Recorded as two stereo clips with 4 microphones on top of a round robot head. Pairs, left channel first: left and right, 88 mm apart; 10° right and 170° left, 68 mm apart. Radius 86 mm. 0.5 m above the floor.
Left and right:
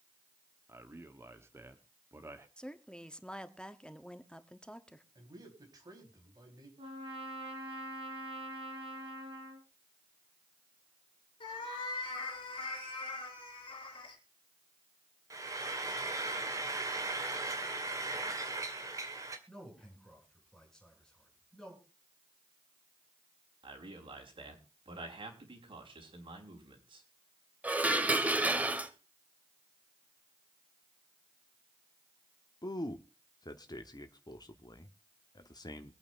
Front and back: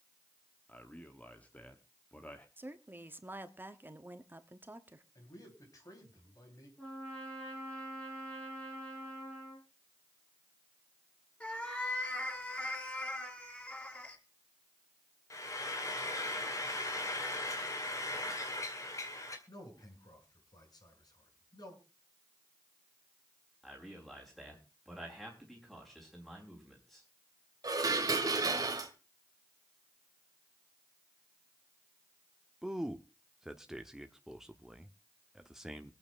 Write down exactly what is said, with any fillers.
I realize that, but I... Certainly, he smiled back and went up and talked to her. And we have betrayed them by making... No, Pencroft, replied Cyrus Harding. No. I realize that, but I have to be cautious in my movements. Boo, said Stacy explosively, at the same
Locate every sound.
0.7 s a man speaking: 60° right, 1.5 m
2.6 s a woman speaking: 160° left, 1.3 m
5.2 s a man speaking: 45° right, 5 m
6.8 s a trumpet: 85° right, 4.5 m
11.4 s a cat meowing: 60° left, 3.5 m
15.3 s frying: 40° right, 2 m
19.5 s a man speaking: 10° left, 5.5 m
23.6 s a man speaking: 95° right, 4.5 m
27.6 s dishes clattering: 160° right, 1.8 m
32.6 s a man speaking: 90° left, 1.0 m